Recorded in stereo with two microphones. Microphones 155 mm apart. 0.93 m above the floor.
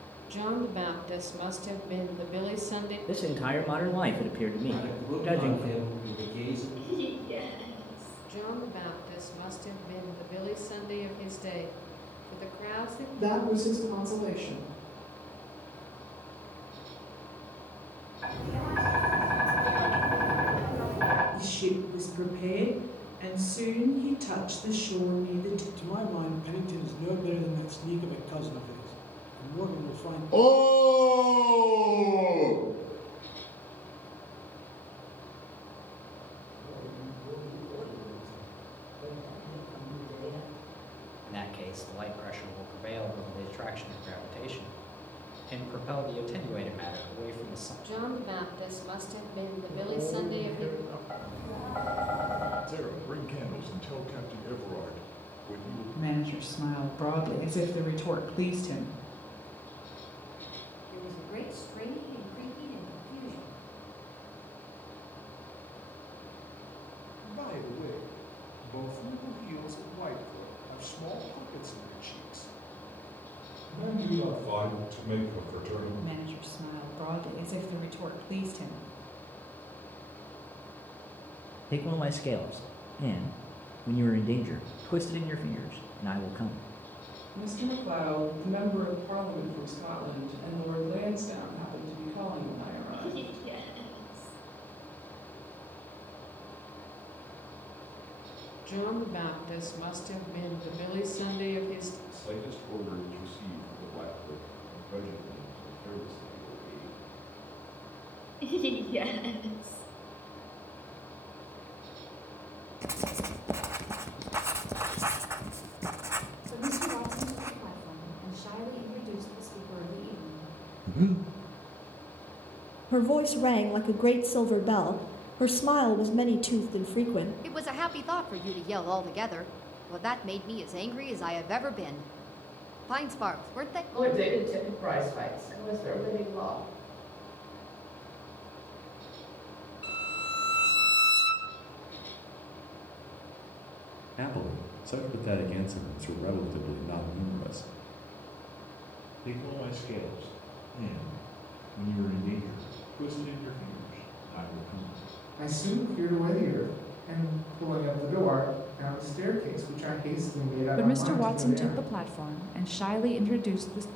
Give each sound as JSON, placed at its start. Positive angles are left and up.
{"t": 0.3, "sound": "a woman speaking", "side_deg": -50, "distance_m": 1.2}
{"t": 3.1, "sound": "a man speaking", "side_deg": 10, "distance_m": 1.0}
{"t": 4.7, "sound": "a man speaking", "side_deg": -15, "distance_m": 5.5}
{"t": 6.8, "sound": "a woman speaking", "side_deg": -40, "distance_m": 3.5}
{"t": 8.3, "sound": "a woman speaking", "side_deg": 60, "distance_m": 1.4}
{"t": 13.2, "sound": "a woman speaking", "side_deg": -65, "distance_m": 2.0}
{"t": 18.2, "sound": "tapping", "side_deg": -5, "distance_m": 4.5}
{"t": 21.3, "sound": "a woman speaking", "side_deg": -75, "distance_m": 2.5}
{"t": 25.8, "sound": "a man speaking", "side_deg": 40, "distance_m": 1.5}
{"t": 30.3, "sound": "a shout", "side_deg": 65, "distance_m": 1.3}
{"t": 36.6, "sound": "a man speaking", "side_deg": -25, "distance_m": 3.5}
{"t": 41.3, "sound": "a man speaking", "side_deg": 5, "distance_m": 1.8}
{"t": 47.8, "sound": "a woman speaking", "side_deg": -35, "distance_m": 1.5}
{"t": 49.7, "sound": "a woman speaking", "side_deg": -20, "distance_m": 0.9}
{"t": 51.1, "sound": "tapping", "side_deg": -15, "distance_m": 4.0}
{"t": 52.7, "sound": "a man speaking", "side_deg": 10, "distance_m": 2.0}
{"t": 56.0, "sound": "a woman speaking", "side_deg": 25, "distance_m": 1.0}
{"t": 60.9, "sound": "a woman speaking", "side_deg": 70, "distance_m": 2.0}
{"t": 67.2, "sound": "a man speaking", "side_deg": 70, "distance_m": 1.5}
{"t": 73.7, "sound": "a man speaking", "side_deg": -65, "distance_m": 3.5}
{"t": 76.0, "sound": "a woman speaking", "side_deg": -35, "distance_m": 1.5}
{"t": 81.7, "sound": "a man speaking", "side_deg": 15, "distance_m": 0.6}
{"t": 87.3, "sound": "a woman speaking", "side_deg": -65, "distance_m": 3.5}
{"t": 92.9, "sound": "a woman speaking", "side_deg": -40, "distance_m": 1.7}
{"t": 98.7, "sound": "a woman speaking", "side_deg": 55, "distance_m": 1.3}
{"t": 102.1, "sound": "a man speaking", "side_deg": -5, "distance_m": 5.0}
{"t": 108.4, "sound": "a woman speaking", "side_deg": 10, "distance_m": 1.1}
{"t": 112.8, "sound": "writing", "side_deg": -15, "distance_m": 0.6}
{"t": 116.5, "sound": "a woman speaking", "side_deg": -25, "distance_m": 2.5}
{"t": 120.9, "sound": "breathing", "side_deg": -75, "distance_m": 0.5}
{"t": 122.9, "sound": "a woman speaking", "side_deg": 35, "distance_m": 0.7}
{"t": 127.4, "sound": "a woman speaking", "side_deg": -5, "distance_m": 0.6}
{"t": 133.9, "sound": "a woman speaking", "side_deg": 0, "distance_m": 5.0}
{"t": 139.8, "sound": "a violin", "side_deg": 35, "distance_m": 1.3}
{"t": 144.2, "sound": "a man speaking", "side_deg": 60, "distance_m": 1.3}
{"t": 149.2, "sound": "a man speaking", "side_deg": 70, "distance_m": 1.3}
{"t": 155.4, "sound": "a man speaking", "side_deg": -75, "distance_m": 2.0}
{"t": 160.8, "sound": "a woman speaking", "side_deg": 5, "distance_m": 0.9}